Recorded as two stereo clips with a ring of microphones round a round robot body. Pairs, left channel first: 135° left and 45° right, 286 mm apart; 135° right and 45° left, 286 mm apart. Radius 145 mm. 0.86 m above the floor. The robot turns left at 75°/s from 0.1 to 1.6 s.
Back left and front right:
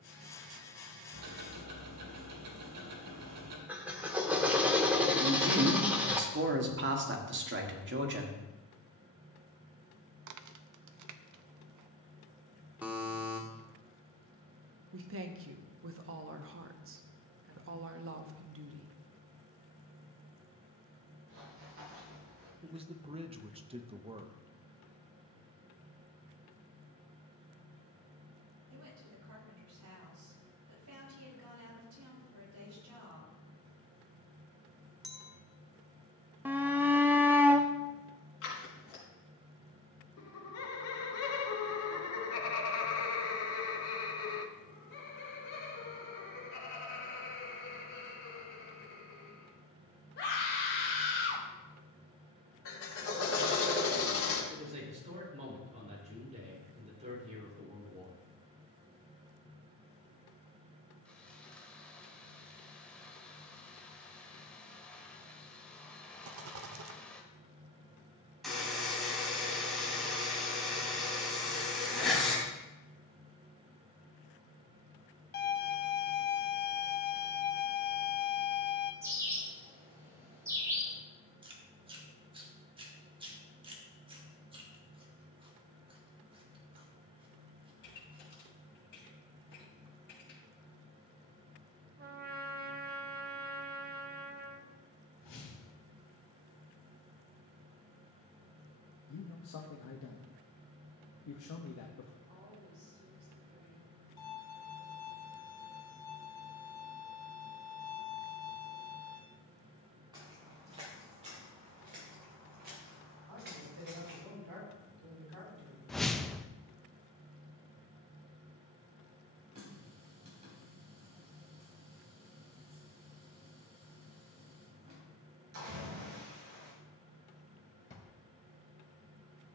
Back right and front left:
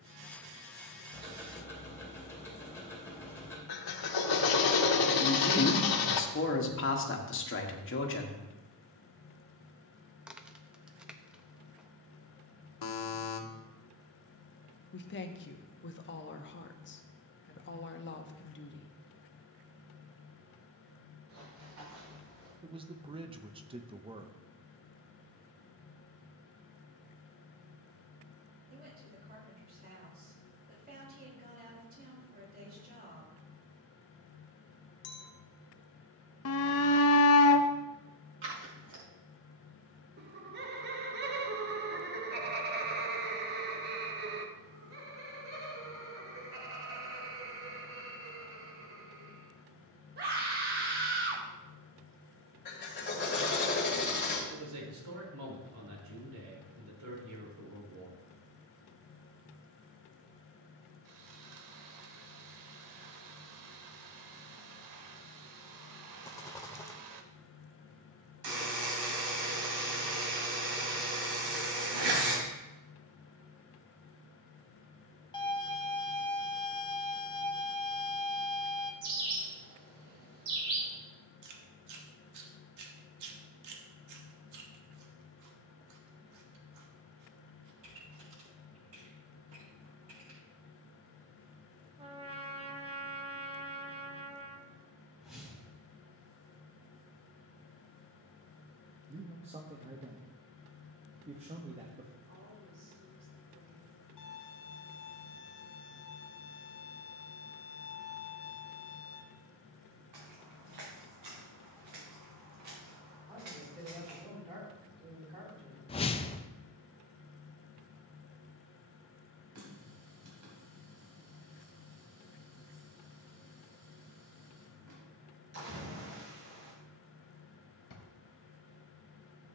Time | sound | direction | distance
1.1 | ticking | 20° right | 2.5 m
3.7 | a drill | 130° right | 1.0 m
5.2 | a man speaking | 90° right | 1.5 m
10.2 | a crack | 40° right | 0.6 m
12.8 | a buzzer | 130° right | 1.0 m
14.9 | a woman speaking | 85° right | 1.0 m
21.3 | running footsteps | 5° left | 6 m
22.6 | a man speaking | 5° right | 0.7 m
28.7 | a woman speaking | 15° right | 4 m
35.0 | a clink | 135° right | 1.6 m
36.5 | a shout | 125° right | 0.9 m
38.4 | scissors | 95° left | 4.5 m
40.2 | laughter | 100° left | 1.5 m
44.6 | laughter | 85° left | 4.5 m
50.2 | a scream | 90° left | 1.1 m
52.6 | a drill | 175° left | 2.5 m
54.5 | a man speaking | 20° left | 4 m
61.0 | sawing | 50° left | 1.1 m
66.2 | a rattle | 60° right | 0.7 m
68.4 | a buzzer | 45° left | 3.5 m
75.3 | a violin | 160° left | 1.1 m
79.0 | a bird | 35° left | 3 m
81.4 | chewing | 25° left | 1.6 m
87.8 | a pop | 85° left | 5.5 m
92.0 | a trumpet | 10° right | 1.0 m
95.2 | a whoosh | 130° left | 3.5 m
99.1 | a man speaking | 110° left | 1.1 m
102.3 | a woman speaking | 10° left | 4 m
104.2 | a violin | 150° right | 1.6 m
110.1 | footsteps | 30° left | 4 m
113.3 | a man speaking | 25° right | 6 m
115.9 | a whoosh | 140° right | 0.5 m
119.5 | a running tap | 25° left | 3.5 m
125.5 | a splash | 5° right | 4.5 m
127.9 | a drawer | 160° right | 2.5 m